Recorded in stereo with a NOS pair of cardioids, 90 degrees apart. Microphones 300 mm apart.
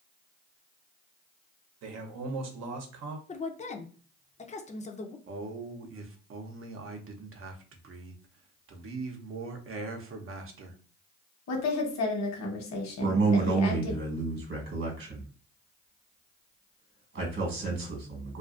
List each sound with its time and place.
1.8 s a man speaking: 60° right, 0.8 m
3.3 s a woman speaking: 25° left, 0.5 m
5.3 s a man speaking: 45° right, 0.7 m
11.5 s a woman speaking: 60° left, 1.1 m
13.0 s a man speaking: 40° right, 1.1 m